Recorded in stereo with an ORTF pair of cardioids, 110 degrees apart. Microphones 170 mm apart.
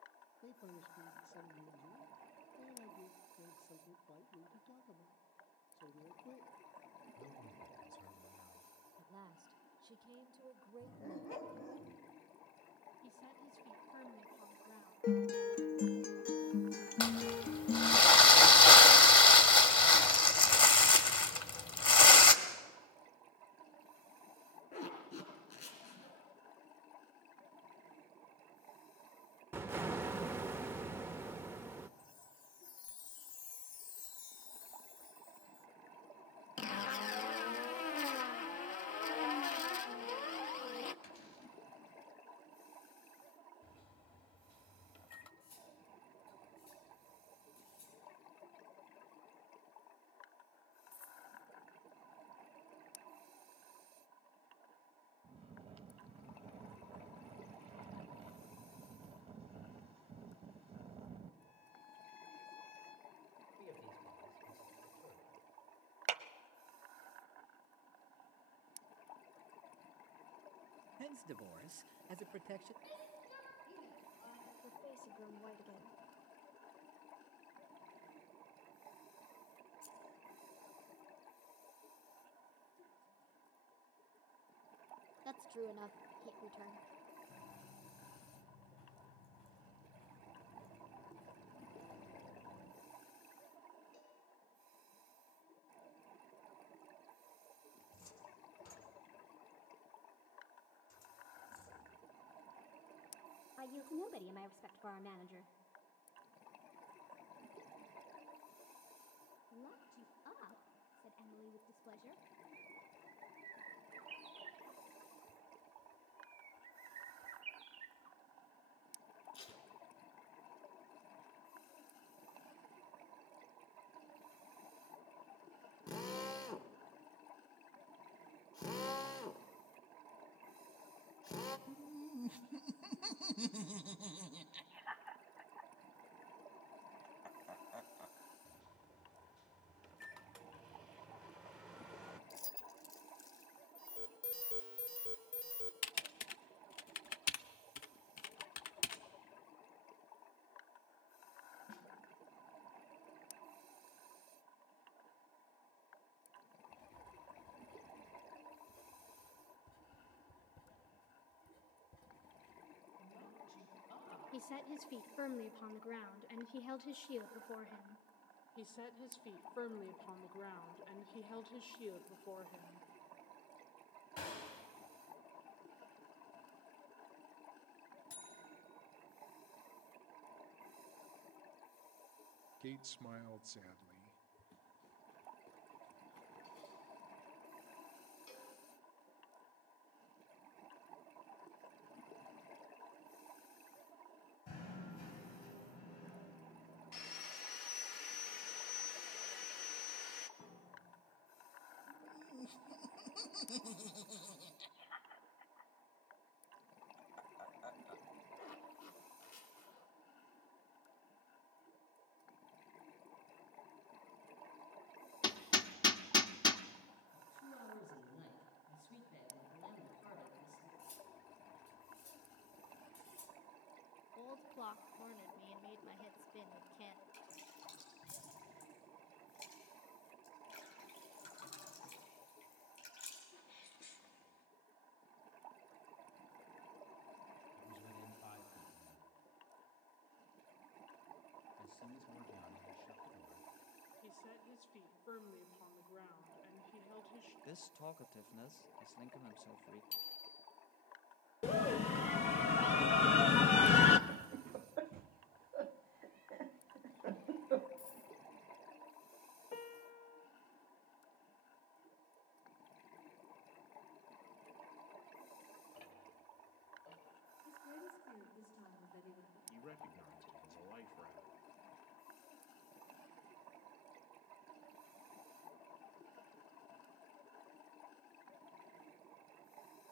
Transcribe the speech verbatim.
They punished me seven years old, and I did have something quite new to talk about. So they quit. At last, she came to a great lake. He set his feet firmly upon the ground. Hence divorce as a protection. Her face had grown white again. That's true enough, he returned. I yield to nobody in my respect for our manager. Locked you up, said Emily with displeasure. He set his feet firmly upon the ground, and he held his shield before him. He set his feet firmly upon the ground, and he held his shield before him. Kate smiled sadly. Old clock cornered me and made my head spin with Kent. It was within five feet. As soon as Morgiana had shut the door, he set his feet firmly upon the ground, and he held his... Sh- this talkativeness is Lincoln himself free. He recognized it as a life raft.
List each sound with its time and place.
0.4 s a man speaking: 40° left, 1.0 m
7.2 s a man speaking: 50° left, 2.5 m
9.0 s a woman speaking: 25° right, 0.7 m
10.8 s a dog barking: 50° left, 2.5 m
13.0 s a woman speaking: 40° left, 2.5 m
15.0 s a guitar: 60° left, 1.1 m
17.0 s crumpling: 30° left, 1.6 m
24.7 s a zipper: 50° left, 5.5 m
29.5 s an explosion: 15° right, 0.7 m
32.0 s a chime: 55° left, 0.8 m
36.6 s a zipper: 50° left, 1.0 m
41.0 s a cupboard door: 60° left, 6 m
43.6 s a microwave: 30° left, 1.5 m
45.4 s cutlery clinking: 65° left, 7.5 m
50.9 s a dropped coin: 35° left, 1.7 m
55.2 s snoring: 35° right, 0.8 m
61.4 s a violin: 60° left, 3 m
63.6 s a man speaking: 60° left, 3.5 m
66.1 s a clap: 45° right, 0.8 m
71.0 s a man speaking: 50° right, 0.6 m
72.8 s a shout: 50° left, 4 m
74.6 s a woman speaking: 35° left, 1.6 m
79.8 s scissors: 50° left, 3.5 m
85.2 s a woman speaking: 25° right, 0.6 m
87.3 s footsteps: 55° left, 5.5 m
93.9 s a cowbell: 50° left, 7 m
97.8 s a cupboard door: 55° left, 3 m
103.6 s a woman speaking: 10° left, 0.8 m
109.5 s a woman speaking: 55° left, 0.8 m
112.5 s a bird: 40° right, 0.7 m
119.3 s tape being pulled: 35° left, 2.5 m
125.9 s a drill: 25° left, 1.1 m
131.7 s laughter: 5° left, 1.1 m
138.4 s a microwave: 5° right, 0.8 m
142.3 s keys jangling: 20° left, 0.5 m
143.8 s an alarm: 55° left, 3.5 m
145.8 s typing on a keyboard: 55° left, 0.7 m
151.7 s a snare drum: 65° left, 1.6 m
156.7 s writing: 70° left, 6 m
163.0 s a woman speaking: 60° left, 6.5 m
164.3 s a woman speaking: 55° left, 1.2 m
168.6 s a woman speaking: 30° left, 1.2 m
174.2 s a gunshot: 55° left, 4 m
178.1 s a buzzer: 55° left, 4.5 m
182.6 s a man speaking: 70° right, 0.5 m
184.4 s running footsteps: 50° left, 5 m
188.3 s a cowbell: 40° left, 2.5 m
194.5 s knocking: 60° left, 6.5 m
196.9 s sawing: 70° left, 1.6 m
200.4 s a piano: 55° left, 7 m
201.9 s laughter: 30° left, 1.4 m
208.4 s a zipper: 60° left, 2.5 m
215.2 s hammering: 25° left, 1.0 m
217.1 s a man speaking: 55° left, 9.5 m
220.8 s cutlery clinking: 45° left, 1.9 m
224.2 s a woman speaking: 45° left, 0.9 m
227.1 s dripping: 55° left, 6.5 m
233.3 s a sneeze: 70° left, 2.5 m
237.6 s a man speaking: 50° left, 4 m
241.6 s a man speaking: 30° left, 1.5 m
244.0 s a woman speaking: 45° left, 1.8 m
247.4 s a man speaking: 55° left, 0.6 m
249.9 s a bicycle bell: 45° left, 2.5 m
251.4 s a scream: 40° left, 0.7 m
254.1 s laughter: 60° right, 0.6 m
257.8 s a dropped coin: 50° left, 7 m
259.5 s a piano: 55° left, 0.7 m
265.7 s ticking: 55° left, 4.5 m
267.4 s a woman speaking: 60° left, 3 m
269.5 s a man speaking: 65° left, 1.2 m